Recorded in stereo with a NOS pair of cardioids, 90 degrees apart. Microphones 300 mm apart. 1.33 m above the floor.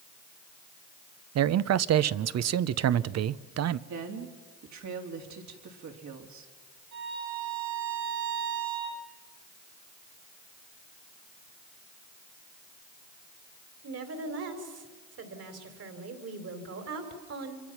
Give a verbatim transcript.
Their incrustations we soon determined to be diamond. Then the trail lifted to the foothills. Nevertheless, said the master firmly, we will go out on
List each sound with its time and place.
1.4 s a man speaking: 55° right, 0.8 m
3.9 s a woman speaking: 65° right, 3.5 m
6.9 s a violin: 65° right, 6.5 m
13.8 s a woman speaking: 50° right, 3.5 m